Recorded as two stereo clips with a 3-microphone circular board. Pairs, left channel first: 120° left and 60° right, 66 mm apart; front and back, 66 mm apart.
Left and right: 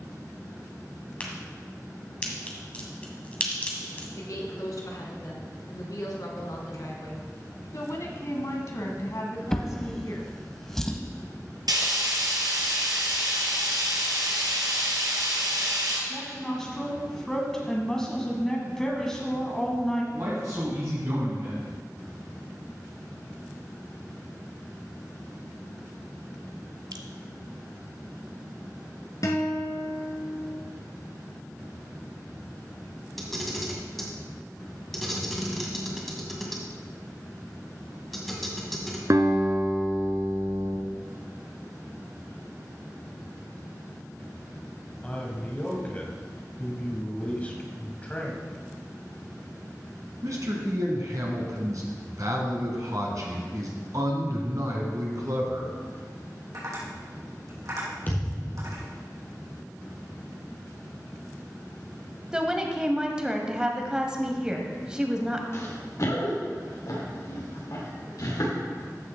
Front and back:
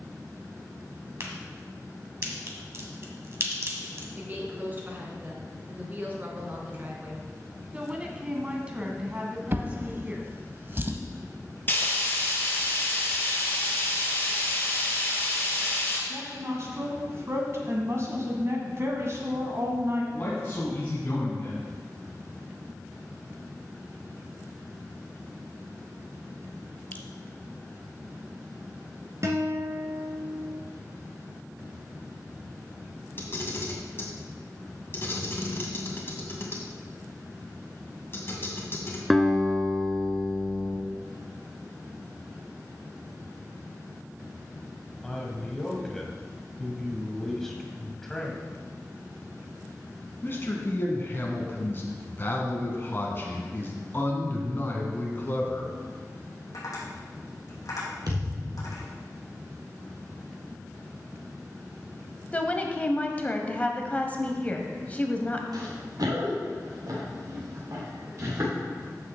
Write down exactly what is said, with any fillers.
The gate closed behind them, and the wheels rumbled on the driveway. So when it came my turn to have the class meet here, neck, nostril, throat, and muscles of neck very sore all night. Life is so easy going, Ben. I'm Yoka, whom you released from training. Mister Ian Hamilton's Ballad of Haji is undeniably clever. So when it came my turn to have the class meet here, she was not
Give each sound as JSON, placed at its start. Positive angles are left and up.
{"t": 1.2, "sound": "a crack", "azimuth_deg": 180, "distance_m": 1.6}
{"t": 4.2, "sound": "a woman speaking", "azimuth_deg": 125, "distance_m": 2.0}
{"t": 7.7, "sound": "a woman speaking", "azimuth_deg": 115, "distance_m": 1.4}
{"t": 9.5, "sound": "a drawer", "azimuth_deg": -160, "distance_m": 0.7}
{"t": 11.7, "sound": "frying", "azimuth_deg": -60, "distance_m": 2.0}
{"t": 16.1, "sound": "a woman speaking", "azimuth_deg": -160, "distance_m": 1.8}
{"t": 20.1, "sound": "a man speaking", "azimuth_deg": -50, "distance_m": 2.5}
{"t": 26.9, "sound": "dripping", "azimuth_deg": -65, "distance_m": 0.7}
{"t": 29.2, "sound": "a guitar", "azimuth_deg": 145, "distance_m": 1.6}
{"t": 33.2, "sound": "a camera shutter", "azimuth_deg": 30, "distance_m": 1.9}
{"t": 39.1, "sound": "a guitar", "azimuth_deg": -90, "distance_m": 1.3}
{"t": 45.0, "sound": "a man speaking", "azimuth_deg": 75, "distance_m": 1.5}
{"t": 50.2, "sound": "a man speaking", "azimuth_deg": -50, "distance_m": 2.0}
{"t": 56.5, "sound": "tapping", "azimuth_deg": -30, "distance_m": 4.0}
{"t": 58.1, "sound": "a thud", "azimuth_deg": 180, "distance_m": 2.5}
{"t": 62.3, "sound": "a woman speaking", "azimuth_deg": 0, "distance_m": 1.0}
{"t": 65.5, "sound": "running footsteps", "azimuth_deg": 170, "distance_m": 3.0}